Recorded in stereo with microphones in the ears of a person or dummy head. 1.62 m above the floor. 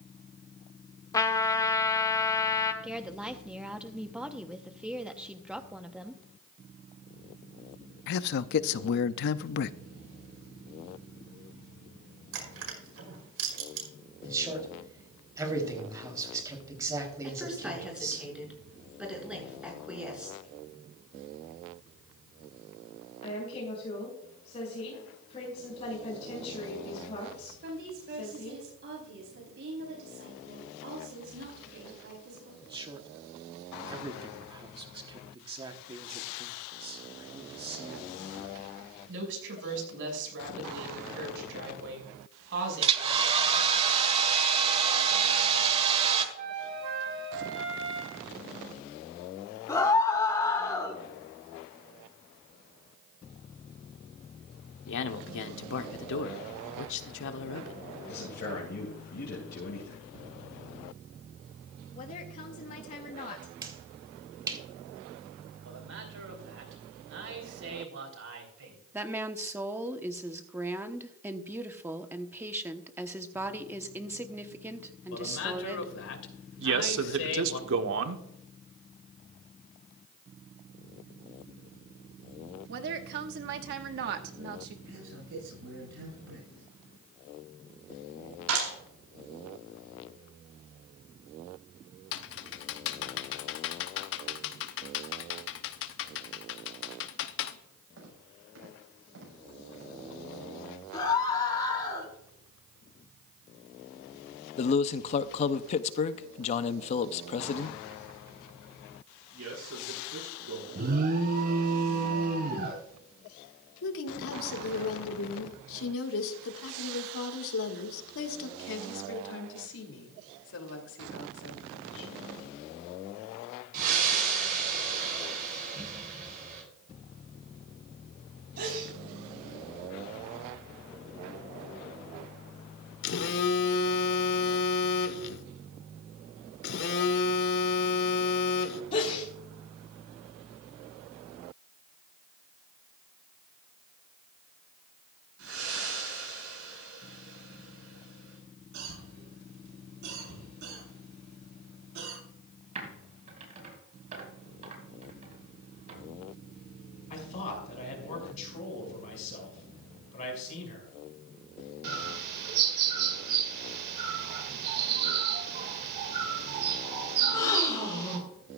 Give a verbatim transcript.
Scared the life near out of me body with the fear that she'd drop one of them. Perhaps I'll get somewhere in time for break. In short, everything in the house was kept exactly as it was. At first I hesitated, but at length acquiesced. I am King O'Toole, says he, Prince and Plenipotentiary of these parts. From these verses it is obvious that the being of a disciple also is not created by physical. In short, everything in the house was kept exactly as it was. Noakes traversed less rapidly the curved driveway, pausing. The animal began to bark at the door, which the traveler opened. This isn't fair on you. You didn't do anything. Whether it comes in my time or not. For the matter of that, I say what I think. That man's soul is as grand and beautiful and patient as his body is insignificant and For distorted. The matter of that, yes, said the hypnotist. Go on. Whether it comes in my time or not, Malchu. Perhaps I'll get somewhere in time for breakfast. The Lewis and Clark Club of Pittsburgh, John M. Phillips, President. Yes, said the hypnotist. Around the room, she noticed the pattern of her father's letters placed on. Can't he spare time to see me? Said Alexei Alexandrovich. Control over myself, but I've seen her.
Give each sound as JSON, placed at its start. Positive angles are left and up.
{"t": 1.1, "sound": "a trumpet", "side_deg": 20, "distance_m": 0.9}
{"t": 2.8, "sound": "a woman speaking", "side_deg": -5, "distance_m": 0.9}
{"t": 8.1, "sound": "a man speaking", "side_deg": 65, "distance_m": 0.5}
{"t": 12.3, "sound": "crushing", "side_deg": -75, "distance_m": 4.5}
{"t": 14.2, "sound": "a man speaking", "side_deg": -20, "distance_m": 3.5}
{"t": 17.2, "sound": "a woman speaking", "side_deg": -5, "distance_m": 6.0}
{"t": 23.2, "sound": "a woman speaking", "side_deg": 35, "distance_m": 6.0}
{"t": 27.6, "sound": "a woman speaking", "side_deg": -70, "distance_m": 4.0}
{"t": 32.6, "sound": "a man speaking", "side_deg": -25, "distance_m": 1.2}
{"t": 39.1, "sound": "a woman speaking", "side_deg": -70, "distance_m": 6.0}
{"t": 42.8, "sound": "a hair dryer", "side_deg": -30, "distance_m": 1.6}
{"t": 46.4, "sound": "a flute", "side_deg": -70, "distance_m": 4.5}
{"t": 49.7, "sound": "a scream", "side_deg": 20, "distance_m": 1.2}
{"t": 54.9, "sound": "a man speaking", "side_deg": 70, "distance_m": 1.0}
{"t": 58.1, "sound": "a man speaking", "side_deg": 60, "distance_m": 2.5}
{"t": 62.0, "sound": "a woman speaking", "side_deg": 40, "distance_m": 1.0}
{"t": 63.6, "sound": "a finger snap", "side_deg": -20, "distance_m": 1.9}
{"t": 65.7, "sound": "a man speaking", "side_deg": -70, "distance_m": 4.0}
{"t": 68.9, "sound": "a woman speaking", "side_deg": -10, "distance_m": 1.1}
{"t": 75.1, "sound": "a man speaking", "side_deg": 85, "distance_m": 2.5}
{"t": 76.6, "sound": "a man speaking", "side_deg": -70, "distance_m": 1.1}
{"t": 82.7, "sound": "a woman speaking", "side_deg": -55, "distance_m": 1.4}
{"t": 84.8, "sound": "a man speaking", "side_deg": -70, "distance_m": 5.5}
{"t": 88.5, "sound": "a clap", "side_deg": -75, "distance_m": 7.5}
{"t": 92.1, "sound": "typing on a keyboard", "side_deg": 70, "distance_m": 0.8}
{"t": 98.0, "sound": "footsteps", "side_deg": -80, "distance_m": 7.0}
{"t": 100.9, "sound": "a scream", "side_deg": 25, "distance_m": 4.5}
{"t": 104.6, "sound": "a man speaking", "side_deg": 40, "distance_m": 0.6}
{"t": 109.3, "sound": "a man speaking", "side_deg": -85, "distance_m": 5.5}
{"t": 110.8, "sound": "an alarm", "side_deg": -55, "distance_m": 1.9}
{"t": 113.8, "sound": "a woman speaking", "side_deg": 80, "distance_m": 1.8}
{"t": 118.6, "sound": "a woman speaking", "side_deg": 80, "distance_m": 3.0}
{"t": 123.7, "sound": "breathing", "side_deg": -50, "distance_m": 5.0}
{"t": 128.6, "sound": "a sneeze", "side_deg": -55, "distance_m": 4.5}
{"t": 133.0, "sound": "a phone buzzing", "side_deg": 65, "distance_m": 1.1}
{"t": 138.9, "sound": "a sneeze", "side_deg": 35, "distance_m": 1.4}
{"t": 145.4, "sound": "breathing", "side_deg": -75, "distance_m": 7.0}
{"t": 148.7, "sound": "a cough", "side_deg": -65, "distance_m": 5.0}
{"t": 152.8, "sound": "typing on a keyboard", "side_deg": -40, "distance_m": 5.5}
{"t": 157.1, "sound": "a man speaking", "side_deg": 40, "distance_m": 6.0}
{"t": 161.8, "sound": "a bird", "side_deg": -55, "distance_m": 2.0}
{"t": 167.2, "sound": "a gasp", "side_deg": 20, "distance_m": 4.5}